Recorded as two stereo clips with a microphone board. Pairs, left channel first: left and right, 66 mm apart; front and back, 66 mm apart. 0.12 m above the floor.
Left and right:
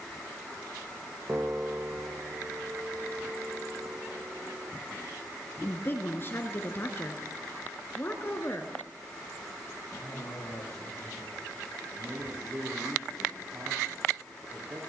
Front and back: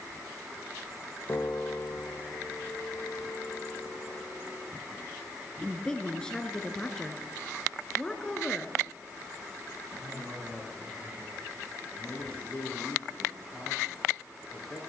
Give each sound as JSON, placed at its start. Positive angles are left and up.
{"t": 1.3, "sound": "a piano", "azimuth_deg": -45, "distance_m": 1.0}
{"t": 5.6, "sound": "a woman speaking", "azimuth_deg": 70, "distance_m": 1.5}
{"t": 9.9, "sound": "a man speaking", "azimuth_deg": 105, "distance_m": 9.5}
{"t": 11.9, "sound": "a man speaking", "azimuth_deg": -50, "distance_m": 4.0}